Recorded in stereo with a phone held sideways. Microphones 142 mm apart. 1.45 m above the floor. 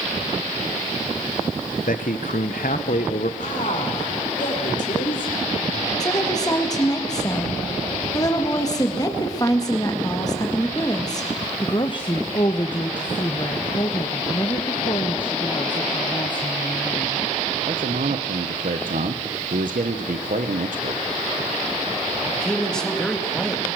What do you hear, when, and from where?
1.9 s a man speaking: 75° left (ahead or behind), 1.4 m
3.4 s a man speaking: 65° left (ahead or behind), 4.5 m
6.0 s a woman speaking: 25° left (ahead or behind), 1.8 m
11.6 s a woman speaking: 35° left (ahead or behind), 1.1 m
17.7 s a man speaking: 75° right (ahead or behind), 1.2 m
22.3 s a man speaking: 5° left (ahead or behind), 2.5 m